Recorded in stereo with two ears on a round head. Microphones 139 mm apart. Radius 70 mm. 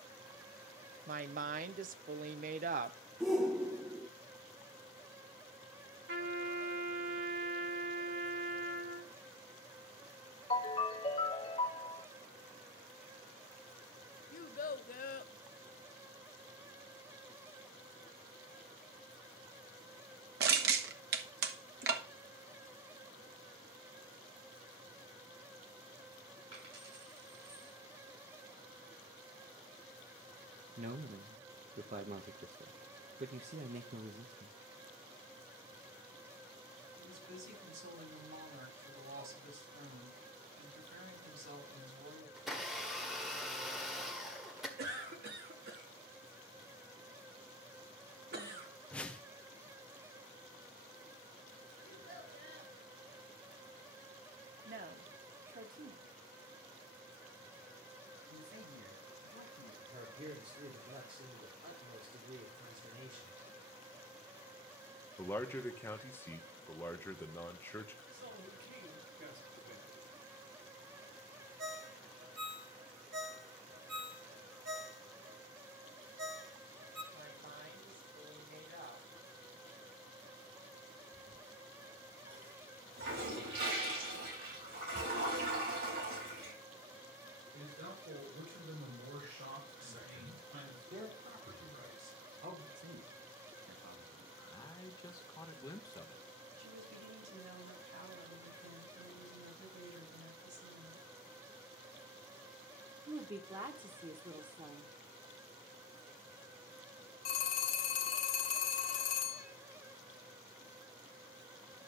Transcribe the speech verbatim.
My mind is fully made up. No, no, replied Monte Cristo. But you see, I make no resistance. He was busy consoling the monarch for the loss of his throne and preparing himself in his royal No, Trotique. Monseigneur, her appearance through the Galaxy with utmost degree of consternation. The larger the county seat, the larger the non-church. So the king gasped the bed. My mind is fully made up. It is doubtful which of them are more shocked saying, and their property rights. Oh, that's neat. I just caught a glimpse of it. She was beginning to know what power would become from using a liberator in that facility. He would be glad to see his little son.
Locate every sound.
1.1 s a woman speaking: 55° right (ahead or behind), 0.7 m
3.2 s a shout: 5° right (ahead or behind), 0.6 m
6.1 s a trumpet: 75° right (ahead or behind), 3.5 m
10.5 s a ringtone: 35° left (ahead or behind), 1.5 m
14.3 s a child speaking: 55° left (ahead or behind), 0.7 m
20.4 s crushing: 75° right (ahead or behind), 1.1 m
26.5 s a dropped coin: 75° right (ahead or behind), 6 m
30.8 s a man speaking: 45° right (ahead or behind), 0.8 m
37.0 s a woman speaking: 75° right (ahead or behind), 4.5 m
42.4 s a blender: centre (ahead or behind), 1.8 m
44.8 s a cough: 70° right (ahead or behind), 3 m
48.9 s a whoosh: 10° left (ahead or behind), 0.8 m
51.8 s a child speaking: 80° right, 6 m
54.6 s a woman speaking: 60° right (ahead or behind), 1.5 m
58.3 s a man speaking: 80° right, 7.5 m
59.8 s a man speaking: 40° right (ahead or behind), 3 m
65.2 s a man speaking: 15° left (ahead or behind), 1.0 m
68.1 s a man speaking: 80° right, 7 m
71.6 s a ringtone: 70° right (ahead or behind), 3 m
77.1 s a woman speaking: 65° right (ahead or behind), 5 m
81.1 s a toilet flushing: 75° right (ahead or behind), 5.5 m
87.5 s a man speaking: 80° right, 4.5 m
89.8 s a man speaking: 50° right (ahead or behind), 3.5 m
92.8 s a man speaking: 85° right, 1.4 m
94.4 s a man speaking: 25° left (ahead or behind), 1.2 m
96.6 s a woman speaking: 80° right, 9 m
103.1 s a woman speaking: 35° right (ahead or behind), 1.1 m
107.2 s a phone ringing: 35° left (ahead or behind), 1.8 m